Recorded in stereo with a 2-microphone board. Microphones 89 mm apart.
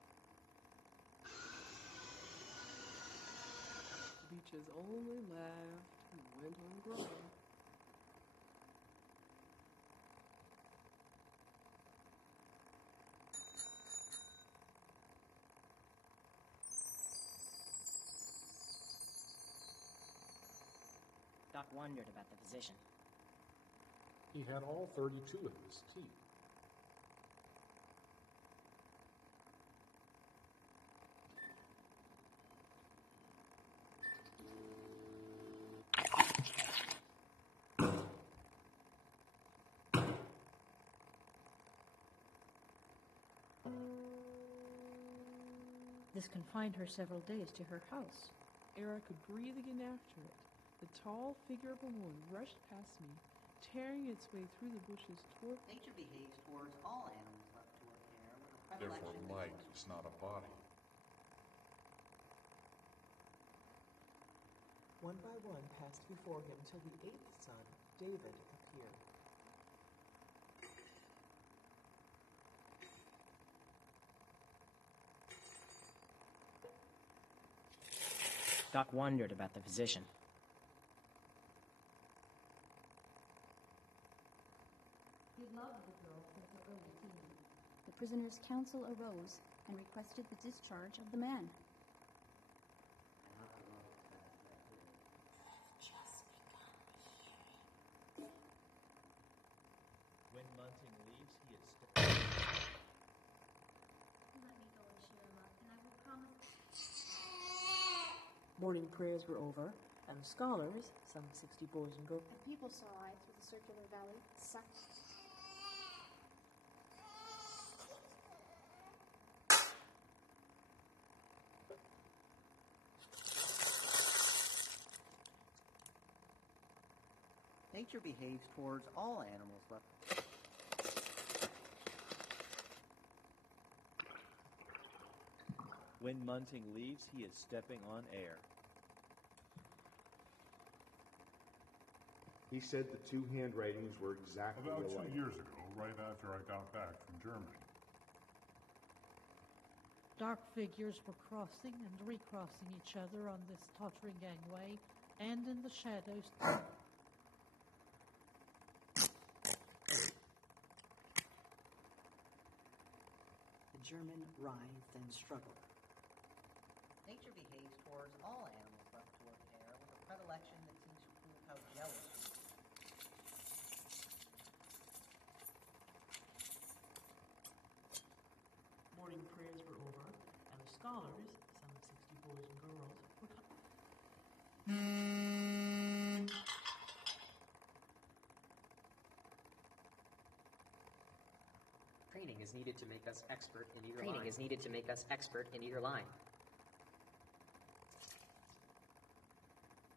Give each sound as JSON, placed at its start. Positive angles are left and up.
{"t": 1.2, "sound": "a scream", "side_deg": -5, "distance_m": 6.0}
{"t": 4.2, "sound": "a woman speaking", "side_deg": -5, "distance_m": 0.9}
{"t": 6.9, "sound": "a whoosh", "side_deg": 90, "distance_m": 8.0}
{"t": 13.3, "sound": "a bicycle bell", "side_deg": 40, "distance_m": 2.0}
{"t": 16.6, "sound": "a chime", "side_deg": -5, "distance_m": 9.0}
{"t": 21.5, "sound": "a man speaking", "side_deg": -5, "distance_m": 1.0}
{"t": 24.3, "sound": "a man speaking", "side_deg": 60, "distance_m": 1.7}
{"t": 31.3, "sound": "a microwave", "side_deg": -65, "distance_m": 0.9}
{"t": 35.9, "sound": "chewing", "side_deg": 20, "distance_m": 0.6}
{"t": 37.8, "sound": "a door slam", "side_deg": -20, "distance_m": 5.5}
{"t": 43.6, "sound": "a guitar", "side_deg": 85, "distance_m": 8.0}
{"t": 46.1, "sound": "a woman speaking", "side_deg": 15, "distance_m": 1.0}
{"t": 48.8, "sound": "a woman speaking", "side_deg": 10, "distance_m": 0.7}
{"t": 55.7, "sound": "a man speaking", "side_deg": -5, "distance_m": 5.5}
{"t": 58.8, "sound": "a man speaking", "side_deg": -5, "distance_m": 3.5}
{"t": 65.0, "sound": "a woman speaking", "side_deg": 45, "distance_m": 2.5}
{"t": 70.6, "sound": "cutlery clinking", "side_deg": 30, "distance_m": 6.0}
{"t": 76.6, "sound": "crumpling", "side_deg": -20, "distance_m": 3.0}
{"t": 78.7, "sound": "a man speaking", "side_deg": 5, "distance_m": 0.6}
{"t": 85.4, "sound": "a woman speaking", "side_deg": 15, "distance_m": 5.0}
{"t": 87.9, "sound": "a woman speaking", "side_deg": 35, "distance_m": 0.8}
{"t": 93.2, "sound": "a man speaking", "side_deg": 75, "distance_m": 6.5}
{"t": 95.3, "sound": "whispering", "side_deg": 80, "distance_m": 4.5}
{"t": 98.2, "sound": "a snare drum", "side_deg": 35, "distance_m": 6.0}
{"t": 100.3, "sound": "a man speaking", "side_deg": -5, "distance_m": 3.0}
{"t": 102.0, "sound": "an explosion", "side_deg": -5, "distance_m": 2.0}
{"t": 104.3, "sound": "a woman speaking", "side_deg": 0, "distance_m": 7.5}
{"t": 106.4, "sound": "a baby crying", "side_deg": 40, "distance_m": 7.0}
{"t": 108.6, "sound": "a woman speaking", "side_deg": 40, "distance_m": 1.1}
{"t": 112.3, "sound": "a woman speaking", "side_deg": 40, "distance_m": 2.0}
{"t": 114.7, "sound": "a baby crying", "side_deg": -10, "distance_m": 9.0}
{"t": 119.5, "sound": "a clap", "side_deg": -35, "distance_m": 1.1}
{"t": 121.7, "sound": "crumpling", "side_deg": 55, "distance_m": 1.0}
{"t": 127.7, "sound": "a man speaking", "side_deg": 25, "distance_m": 0.8}
{"t": 130.0, "sound": "a crack", "side_deg": 15, "distance_m": 0.7}
{"t": 134.0, "sound": "a gasp", "side_deg": 65, "distance_m": 8.0}
{"t": 136.0, "sound": "a man speaking", "side_deg": 25, "distance_m": 0.6}
{"t": 139.4, "sound": "a splash", "side_deg": 25, "distance_m": 4.0}
{"t": 142.5, "sound": "a man speaking", "side_deg": 35, "distance_m": 1.4}
{"t": 144.6, "sound": "a man speaking", "side_deg": -25, "distance_m": 1.6}
{"t": 150.2, "sound": "a man speaking", "side_deg": -10, "distance_m": 0.7}
{"t": 156.4, "sound": "breathing", "side_deg": 40, "distance_m": 1.0}
{"t": 159.0, "sound": "tape being pulled", "side_deg": -30, "distance_m": 0.6}
{"t": 163.7, "sound": "a man speaking", "side_deg": -20, "distance_m": 1.4}
{"t": 167.1, "sound": "a man speaking", "side_deg": 10, "distance_m": 3.0}
{"t": 171.6, "sound": "keys jangling", "side_deg": 5, "distance_m": 2.5}
{"t": 177.4, "sound": "scissors", "side_deg": 15, "distance_m": 0.8}
{"t": 178.9, "sound": "a woman speaking", "side_deg": 5, "distance_m": 4.0}
{"t": 183.5, "sound": "a phone buzzing", "side_deg": -15, "distance_m": 2.0}
{"t": 186.3, "sound": "dishes clattering", "side_deg": 5, "distance_m": 5.5}
{"t": 192.1, "sound": "a man speaking", "side_deg": 35, "distance_m": 1.8}
{"t": 194.0, "sound": "a man speaking", "side_deg": 20, "distance_m": 1.7}
{"t": 197.9, "sound": "a splash", "side_deg": 30, "distance_m": 2.5}